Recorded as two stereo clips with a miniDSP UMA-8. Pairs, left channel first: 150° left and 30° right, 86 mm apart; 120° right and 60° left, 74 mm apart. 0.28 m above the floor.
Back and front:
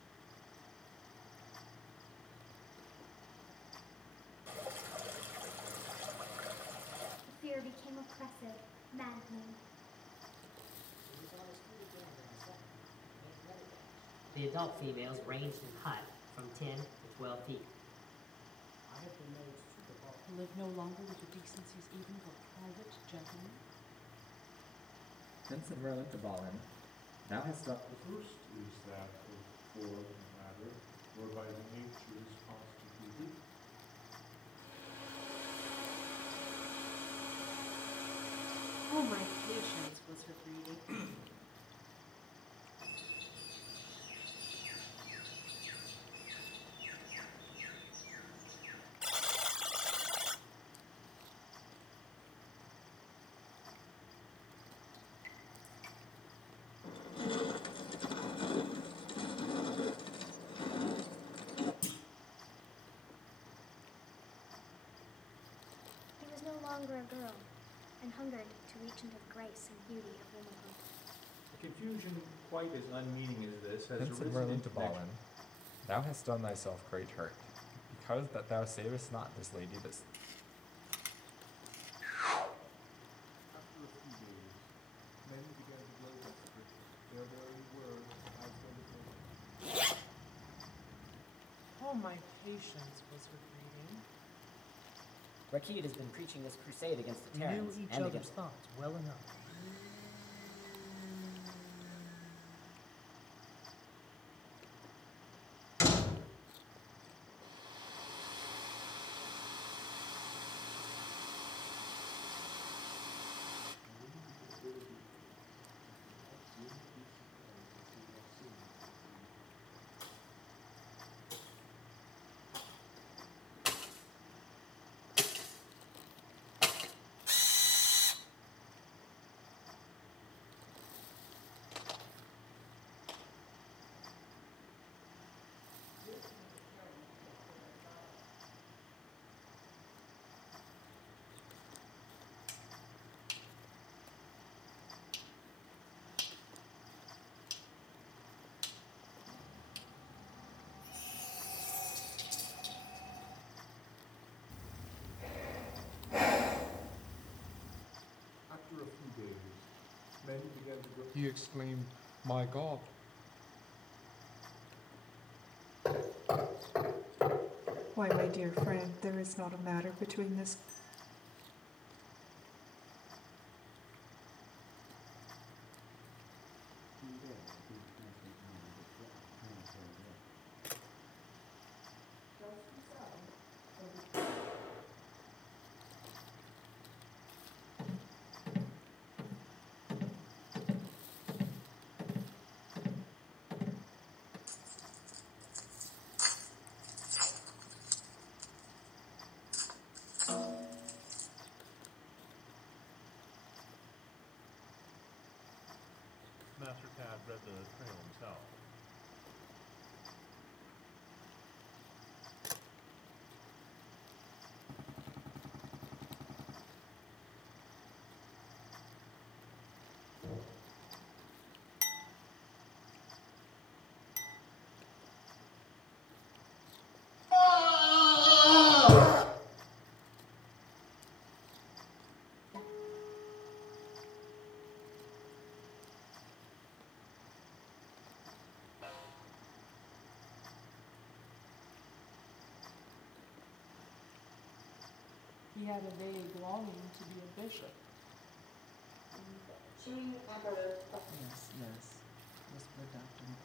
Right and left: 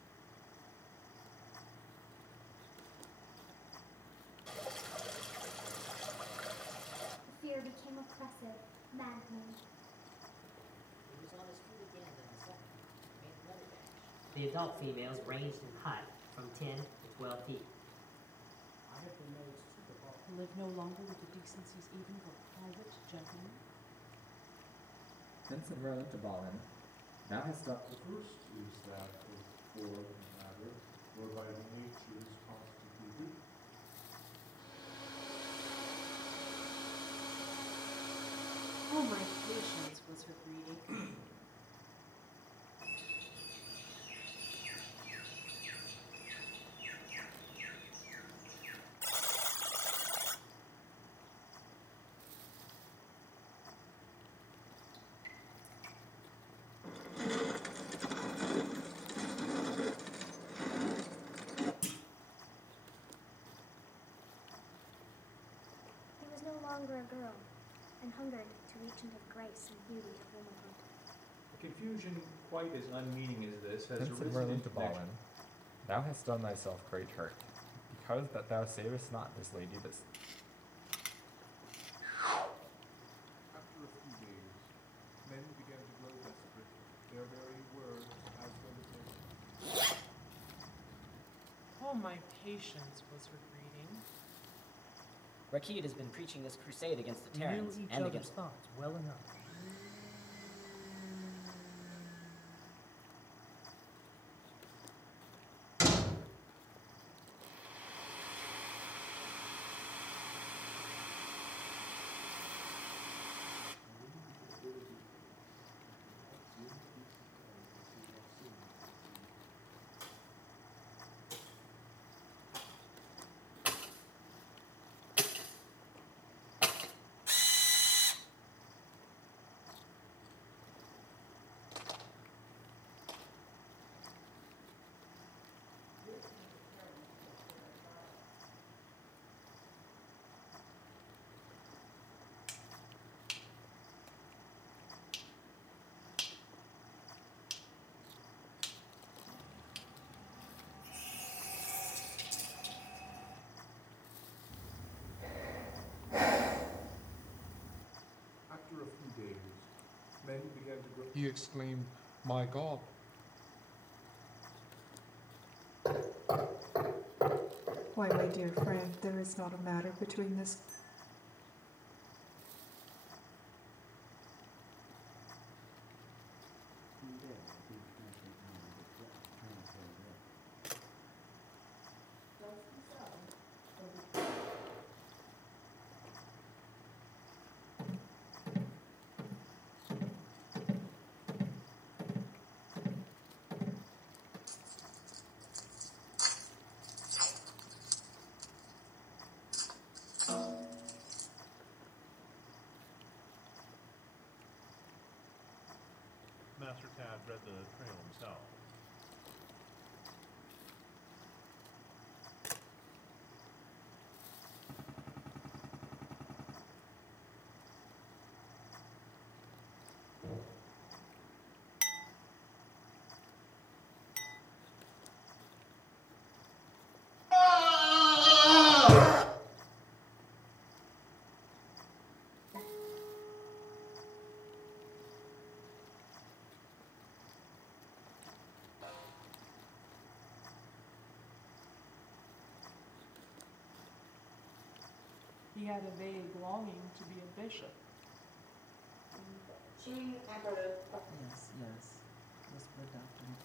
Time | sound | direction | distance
4.5 | dripping | 45° right | 1.0 m
7.3 | a woman speaking | 70° left | 4 m
11.0 | a man speaking | 135° left | 6.5 m
14.3 | a man speaking | 20° left | 2.5 m
18.9 | a man speaking | 85° left | 6.5 m
20.3 | a woman speaking | 70° left | 2 m
25.5 | a man speaking | 30° left | 4 m
27.9 | a man speaking | 70° left | 9.5 m
34.6 | a hair dryer | 145° right | 1.8 m
38.9 | a woman speaking | 85° left | 4 m
40.9 | throat clearing | 65° left | 7 m
42.8 | a bird | 175° left | 1.8 m
49.0 | a buzzer | 110° right | 0.7 m
54.9 | dripping | 90° left | 2.5 m
56.8 | crushing | 150° left | 0.9 m
61.8 | a clunk | 140° left | 3.5 m
66.2 | a woman speaking | 130° right | 1.2 m
71.5 | a man speaking | 90° left | 4.5 m
74.0 | a man speaking | 70° left | 0.9 m
80.1 | chewing | straight ahead | 1.2 m
82.0 | a whoosh | 60° left | 1.6 m
83.5 | a man speaking | 145° left | 3 m
88.1 | a zipper | 45° left | 1.4 m
91.8 | a woman speaking | 165° left | 1.4 m
95.5 | a man speaking | 155° left | 1.2 m
97.3 | a man speaking | 95° right | 1.1 m
99.3 | a blender | 110° left | 3 m
105.8 | a door slam | 100° left | 3.5 m
107.4 | a hair dryer | 5° right | 0.9 m
113.8 | a man speaking | 75° left | 6 m
120.0 | a pop | 105° left | 4 m
123.7 | a pop | 50° left | 1.3 m
127.3 | a drill | 20° left | 1.1 m
131.7 | a crack | 55° left | 5.5 m
136.0 | a woman speaking | 70° left | 9 m
142.5 | a finger snap | 20° right | 1.4 m
149.3 | a running tap | 115° left | 8.5 m
154.5 | breathing | 60° left | 3 m
158.5 | a man speaking | 175° right | 3 m
161.1 | a man speaking | 5° left | 1.0 m
165.8 | hammering | 50° left | 9.5 m
168.0 | a woman speaking | 90° right | 1.5 m
170.7 | a bell | 60° left | 9 m
177.0 | a man speaking | 105° left | 3 m
180.6 | a camera shutter | 115° left | 1.2 m
182.4 | a woman speaking | 90° left | 6 m
184.1 | a clap | 90° left | 3 m
187.8 | a rattle | 50° left | 1.7 m
194.5 | tearing paper | 30° left | 1.1 m
200.3 | a snare drum | 80° left | 2.5 m
206.6 | a man speaking | 20° right | 1.0 m
212.4 | a camera shutter | 70° right | 0.5 m
214.7 | a gunshot | 30° right | 1.5 m
220.2 | knocking | 120° left | 5 m
221.8 | a clink | 10° right | 0.8 m
224.2 | a clink | 50° right | 0.6 m
227.3 | a scream | 145° left | 3 m
232.5 | a guitar | 110° left | 4.5 m
238.8 | a snare drum | 45° left | 5 m
245.6 | a woman speaking | 120° left | 2 m
249.1 | chewing | 100° left | 5 m
251.1 | a woman speaking | 125° right | 1.9 m